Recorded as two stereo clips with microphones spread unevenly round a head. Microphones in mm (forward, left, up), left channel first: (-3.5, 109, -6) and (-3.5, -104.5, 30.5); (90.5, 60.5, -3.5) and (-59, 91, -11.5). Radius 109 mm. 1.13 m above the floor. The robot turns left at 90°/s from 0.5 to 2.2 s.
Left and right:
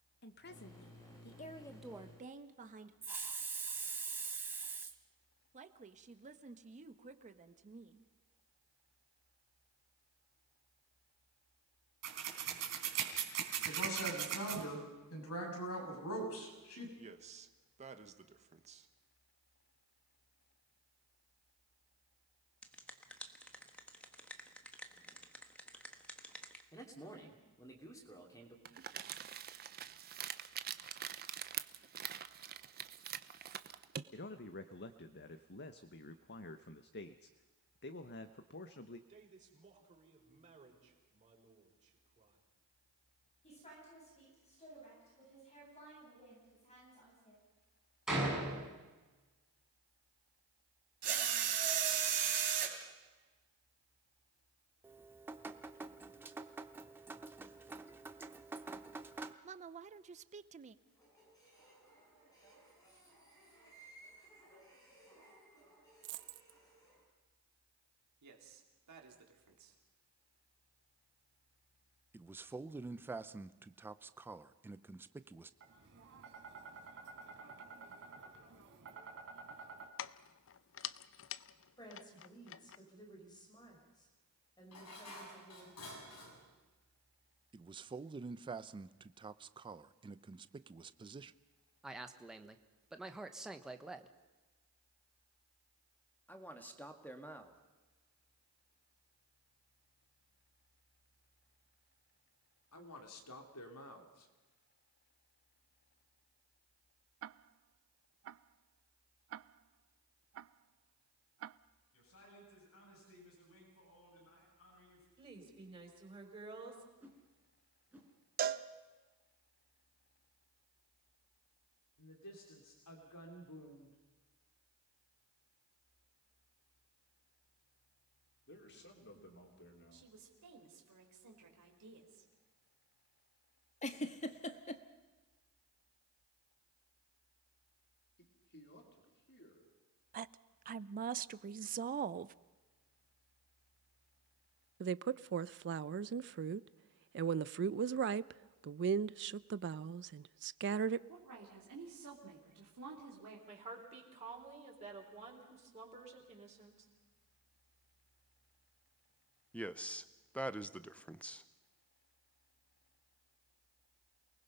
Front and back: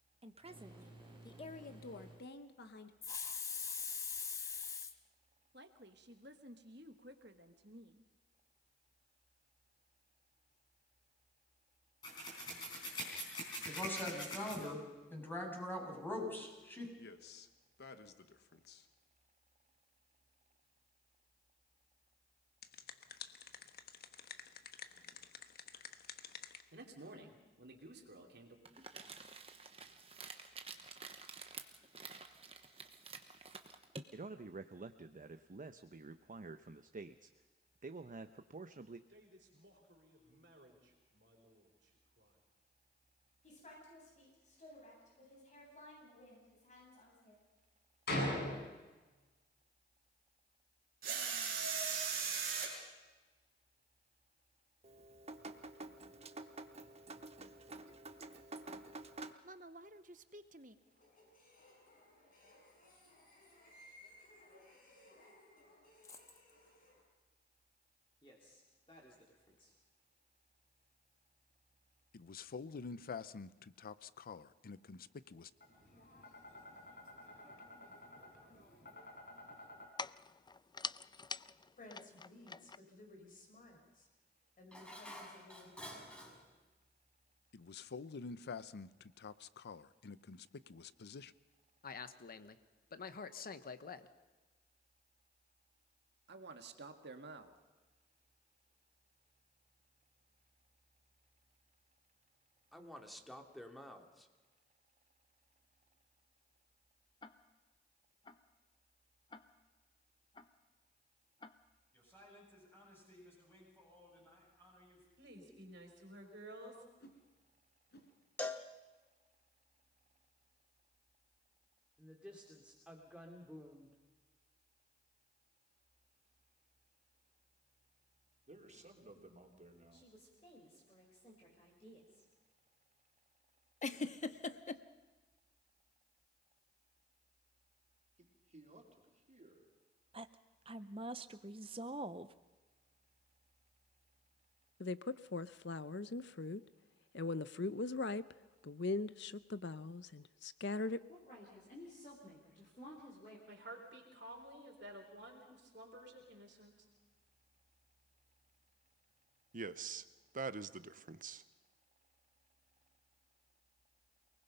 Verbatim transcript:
And presently, the area door banged behind. Likely she'd listen to you quicker than to me. If us hadn't found her and dragged her out with ropes, she... Yes, that is the difference. The next morning, when the goose girl came to... It ought to be recollected that if less will be required from the states, they will have proportionably... Day this mockery of marriage, my lord, she cried. He sprang to his feet, stood erect, with his hair flying in the wind, his hands on his hip. Mama, why don't you speak to me? Yes, that is the difference. It was folded and fastened to Top's collar in a conspicuous... France bleeds, but liberty smiles, and the independence of liberty... It was folded and fastened to Top's collar in a conspicuous position. I asked lamely, but my heart sank like lead. I want to stop their mouth. I want to stop their mouths. Your silence is honesty, Mister Wingfold, and I honor you. Please be nice to her, girls. In the distance, a gun boomed. There are seven of them out there now. She was famous for eccentric ideas. he, he ought to be here. But I must resolve. They put forth flowers and fruit, and when the fruit was ripe, the wind shook the boughs and scattered it. What right has any soapmaker to flaunt his way? My heart beat calmly as that of one who slumbers in innocence. Yes, that is the difference.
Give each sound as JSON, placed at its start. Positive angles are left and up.
{"t": 0.2, "sound": "a woman speaking", "azimuth_deg": 120, "distance_m": 1.4}
{"t": 3.0, "sound": "a hiss", "azimuth_deg": -45, "distance_m": 1.0}
{"t": 5.5, "sound": "a woman speaking", "azimuth_deg": -150, "distance_m": 1.3}
{"t": 12.0, "sound": "scissors", "azimuth_deg": -80, "distance_m": 3.5}
{"t": 13.7, "sound": "a woman speaking", "azimuth_deg": 65, "distance_m": 7.5}
{"t": 17.0, "sound": "a man speaking", "azimuth_deg": -25, "distance_m": 1.4}
{"t": 22.6, "sound": "a finger snap", "azimuth_deg": 5, "distance_m": 1.4}
{"t": 26.7, "sound": "a man speaking", "azimuth_deg": 165, "distance_m": 3.0}
{"t": 28.6, "sound": "crumpling", "azimuth_deg": -135, "distance_m": 1.0}
{"t": 34.1, "sound": "a man speaking", "azimuth_deg": 130, "distance_m": 0.8}
{"t": 39.1, "sound": "a man speaking", "azimuth_deg": -150, "distance_m": 5.0}
{"t": 43.4, "sound": "a woman speaking", "azimuth_deg": 25, "distance_m": 9.5}
{"t": 48.1, "sound": "a door slam", "azimuth_deg": -5, "distance_m": 7.5}
{"t": 51.0, "sound": "a drill", "azimuth_deg": -140, "distance_m": 3.5}
{"t": 54.8, "sound": "dripping", "azimuth_deg": -155, "distance_m": 0.8}
{"t": 59.4, "sound": "a woman speaking", "azimuth_deg": -150, "distance_m": 0.8}
{"t": 60.9, "sound": "a squeak", "azimuth_deg": 15, "distance_m": 8.5}
{"t": 66.0, "sound": "a dropped coin", "azimuth_deg": -85, "distance_m": 0.6}
{"t": 68.2, "sound": "a man speaking", "azimuth_deg": -80, "distance_m": 4.0}
{"t": 72.1, "sound": "a man speaking", "azimuth_deg": -5, "distance_m": 0.7}
{"t": 75.6, "sound": "tapping", "azimuth_deg": -60, "distance_m": 3.0}
{"t": 80.0, "sound": "keys jangling", "azimuth_deg": 55, "distance_m": 0.5}
{"t": 81.8, "sound": "a woman speaking", "azimuth_deg": 15, "distance_m": 6.0}
{"t": 84.7, "sound": "dishes clattering", "azimuth_deg": 70, "distance_m": 6.5}
{"t": 87.5, "sound": "a man speaking", "azimuth_deg": -20, "distance_m": 0.7}
{"t": 91.8, "sound": "a man speaking", "azimuth_deg": 0, "distance_m": 1.3}
{"t": 96.3, "sound": "a man speaking", "azimuth_deg": 170, "distance_m": 1.7}
{"t": 102.7, "sound": "a man speaking", "azimuth_deg": 80, "distance_m": 3.0}
{"t": 107.2, "sound": "ticking", "azimuth_deg": -75, "distance_m": 0.6}
{"t": 111.9, "sound": "a man speaking", "azimuth_deg": 65, "distance_m": 8.5}
{"t": 115.2, "sound": "a woman speaking", "azimuth_deg": -155, "distance_m": 4.5}
{"t": 117.0, "sound": "a whoosh", "azimuth_deg": -10, "distance_m": 3.5}
{"t": 118.4, "sound": "a cowbell", "azimuth_deg": -85, "distance_m": 0.8}
{"t": 122.0, "sound": "a woman speaking", "azimuth_deg": 85, "distance_m": 3.0}
{"t": 128.5, "sound": "a man speaking", "azimuth_deg": 130, "distance_m": 3.5}
{"t": 129.9, "sound": "a woman speaking", "azimuth_deg": -80, "distance_m": 4.5}
{"t": 133.8, "sound": "a giggle", "azimuth_deg": 30, "distance_m": 1.0}
{"t": 138.2, "sound": "a man speaking", "azimuth_deg": 130, "distance_m": 4.0}
{"t": 140.1, "sound": "a woman speaking", "azimuth_deg": -140, "distance_m": 0.5}
{"t": 144.8, "sound": "a woman speaking", "azimuth_deg": -50, "distance_m": 0.5}
{"t": 151.1, "sound": "a woman speaking", "azimuth_deg": -70, "distance_m": 3.0}
{"t": 153.5, "sound": "a woman speaking", "azimuth_deg": -150, "distance_m": 4.0}
{"t": 159.5, "sound": "a man speaking", "azimuth_deg": 165, "distance_m": 0.8}